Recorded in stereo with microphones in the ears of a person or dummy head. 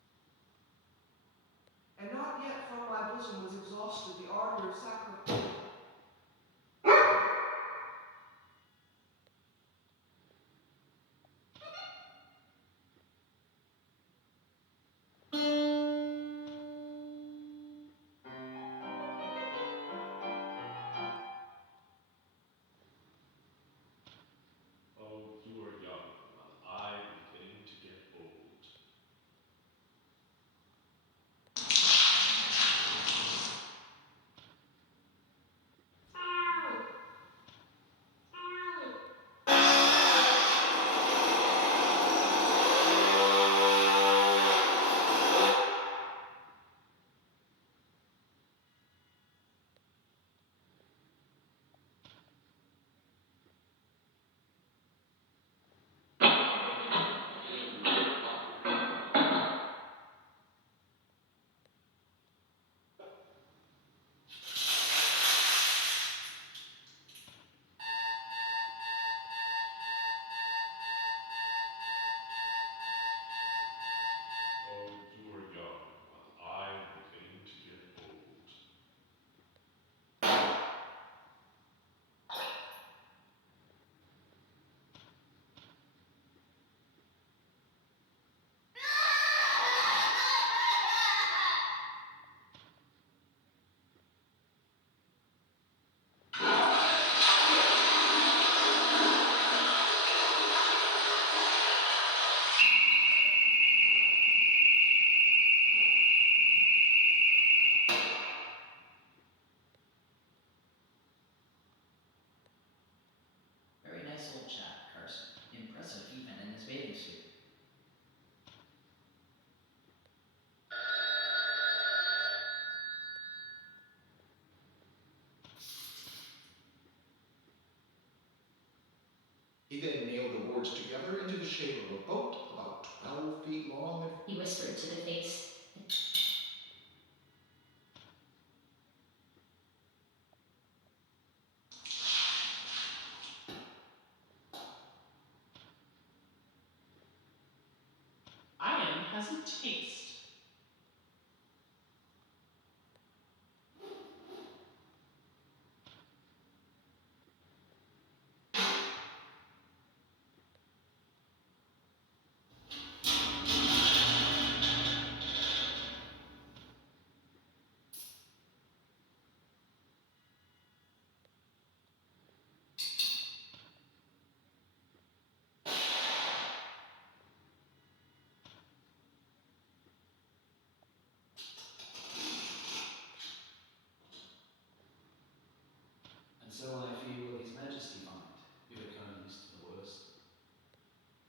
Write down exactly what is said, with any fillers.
And not yet from my bosom was exhausted the ardor of sacrifice. He then nailed the words together into the shape of a boat about twelve feet long. He whispered to the face. Iron has a taste. So I fear will His Majesty find, if it comes to the worst.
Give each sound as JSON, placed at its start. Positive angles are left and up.
{"t": 2.0, "sound": "a woman speaking", "side_deg": 15, "distance_m": 0.9}
{"t": 5.3, "sound": "a whoosh", "side_deg": -50, "distance_m": 0.7}
{"t": 6.8, "sound": "a dog barking", "side_deg": -35, "distance_m": 1.1}
{"t": 11.6, "sound": "a giggle", "side_deg": 0, "distance_m": 1.7}
{"t": 15.3, "sound": "a guitar", "side_deg": -10, "distance_m": 1.9}
{"t": 18.2, "sound": "a piano", "side_deg": 50, "distance_m": 1.4}
{"t": 25.0, "sound": "a man speaking", "side_deg": -70, "distance_m": 0.5}
{"t": 31.6, "sound": "a splash", "side_deg": 75, "distance_m": 0.5}
{"t": 36.0, "sound": "a cat meowing", "side_deg": 35, "distance_m": 0.7}
{"t": 39.5, "sound": "a drill", "side_deg": 45, "distance_m": 1.7}
{"t": 56.2, "sound": "a door slam", "side_deg": -55, "distance_m": 0.7}
{"t": 63.0, "sound": "crumpling", "side_deg": -60, "distance_m": 1.0}
{"t": 67.8, "sound": "an alarm clock", "side_deg": -35, "distance_m": 0.5}
{"t": 74.6, "sound": "a man speaking", "side_deg": -15, "distance_m": 1.9}
{"t": 80.2, "sound": "a pop", "side_deg": -40, "distance_m": 0.5}
{"t": 82.3, "sound": "dripping", "side_deg": 35, "distance_m": 1.8}
{"t": 88.8, "sound": "crying", "side_deg": -5, "distance_m": 0.6}
{"t": 96.3, "sound": "a toilet flushing", "side_deg": 20, "distance_m": 1.4}
{"t": 102.6, "sound": "an alarm", "side_deg": -5, "distance_m": 0.9}
{"t": 107.9, "sound": "a microwave", "side_deg": -70, "distance_m": 0.5}
{"t": 113.8, "sound": "a man speaking", "side_deg": 60, "distance_m": 1.5}
{"t": 120.7, "sound": "a phone ringing", "side_deg": 5, "distance_m": 0.8}
{"t": 125.5, "sound": "a crack", "side_deg": 5, "distance_m": 1.6}
{"t": 129.7, "sound": "a man speaking", "side_deg": -60, "distance_m": 0.9}
{"t": 134.3, "sound": "a woman speaking", "side_deg": -45, "distance_m": 0.5}
{"t": 135.9, "sound": "a dropped coin", "side_deg": 15, "distance_m": 1.6}
{"t": 141.7, "sound": "a splash", "side_deg": -15, "distance_m": 0.5}
{"t": 143.5, "sound": "an explosion", "side_deg": 15, "distance_m": 1.0}
{"t": 148.6, "sound": "a woman speaking", "side_deg": 75, "distance_m": 1.1}
{"t": 153.7, "sound": "a whoosh", "side_deg": -40, "distance_m": 1.4}
{"t": 158.5, "sound": "a snare drum", "side_deg": -65, "distance_m": 1.1}
{"t": 162.5, "sound": "a rattle", "side_deg": -25, "distance_m": 0.6}
{"t": 167.9, "sound": "a dropped coin", "side_deg": -50, "distance_m": 1.5}
{"t": 172.8, "sound": "a dropped coin", "side_deg": 55, "distance_m": 1.1}
{"t": 175.7, "sound": "an explosion", "side_deg": -25, "distance_m": 0.5}
{"t": 181.4, "sound": "tape being pulled", "side_deg": 45, "distance_m": 1.5}
{"t": 186.4, "sound": "a man speaking", "side_deg": -15, "distance_m": 1.6}